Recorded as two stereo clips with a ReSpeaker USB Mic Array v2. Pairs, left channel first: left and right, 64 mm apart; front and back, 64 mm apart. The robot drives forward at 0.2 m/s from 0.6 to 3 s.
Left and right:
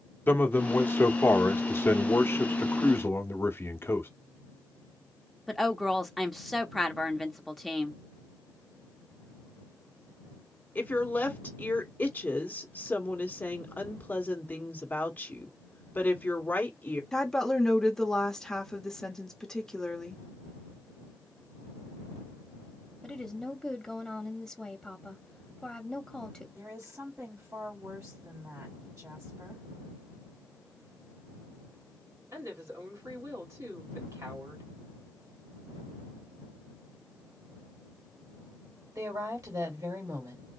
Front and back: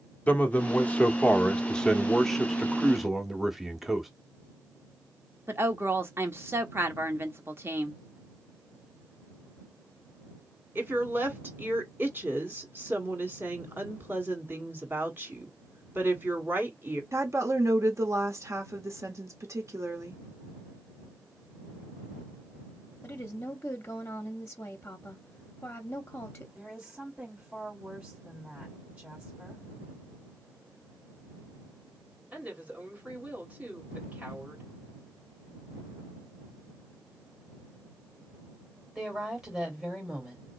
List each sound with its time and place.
0.3 s a man speaking: 50° left, 1.0 m; by 4.1 s 95° left, 0.9 m
5.5 s a woman speaking: straight behind, 0.9 m
10.8 s a woman speaking: 140° left, 1.7 m
17.1 s a woman speaking: 170° left, 1.1 m
23.0 s a woman speaking: 15° left, 0.7 m
26.6 s a woman speaking: 120° right, 2.5 m
32.3 s a woman speaking: 115° right, 2.5 m
39.0 s a woman speaking: 95° right, 2.5 m